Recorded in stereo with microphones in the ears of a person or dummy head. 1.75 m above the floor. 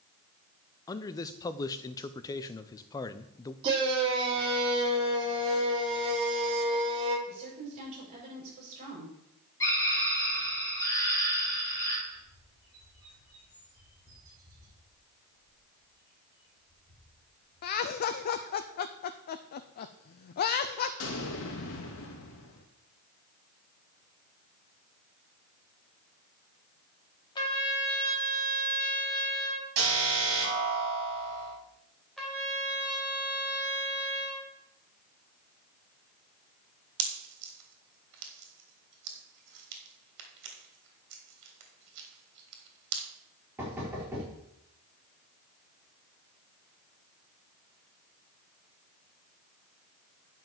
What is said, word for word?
Under this published interpretation of his pardon, the circumstantial evidence was strong.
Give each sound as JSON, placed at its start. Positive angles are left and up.
{"t": 0.9, "sound": "a man speaking", "side_deg": 20, "distance_m": 0.6}
{"t": 3.6, "sound": "a shout", "side_deg": -30, "distance_m": 3.5}
{"t": 7.3, "sound": "a woman speaking", "side_deg": -35, "distance_m": 6.5}
{"t": 9.6, "sound": "a scream", "side_deg": 15, "distance_m": 4.5}
{"t": 12.1, "sound": "a bird", "side_deg": -20, "distance_m": 4.0}
{"t": 17.6, "sound": "laughter", "side_deg": 50, "distance_m": 0.5}
{"t": 21.0, "sound": "an explosion", "side_deg": 70, "distance_m": 2.5}
{"t": 27.4, "sound": "a trumpet", "side_deg": 25, "distance_m": 3.0}
{"t": 29.8, "sound": "an alarm", "side_deg": -40, "distance_m": 6.0}
{"t": 32.2, "sound": "a trumpet", "side_deg": 5, "distance_m": 3.0}
{"t": 37.0, "sound": "a pop", "side_deg": -65, "distance_m": 3.0}
{"t": 43.6, "sound": "knocking", "side_deg": -10, "distance_m": 4.0}